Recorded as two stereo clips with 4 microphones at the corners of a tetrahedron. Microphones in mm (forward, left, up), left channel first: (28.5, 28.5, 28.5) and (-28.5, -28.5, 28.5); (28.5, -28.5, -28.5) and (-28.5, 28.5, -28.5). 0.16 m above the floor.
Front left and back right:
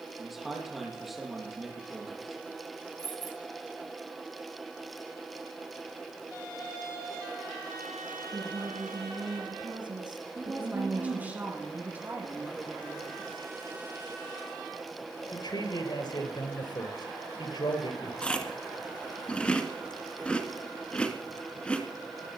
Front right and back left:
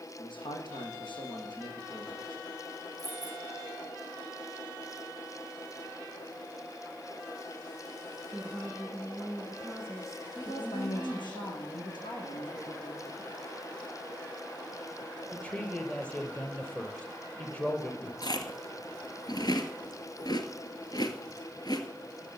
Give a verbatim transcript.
It's high time for someone to make it go. He treated it as he had done the first. He drove it with him.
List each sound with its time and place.
0.2 s a man speaking: 50° right, 6.5 m
3.0 s keys jangling: 10° right, 0.9 m
8.3 s a woman speaking: 135° right, 4 m
10.3 s a woman speaking: 65° right, 7 m
15.3 s a man speaking: 30° left, 3.5 m
18.2 s chewing: 30° right, 1.9 m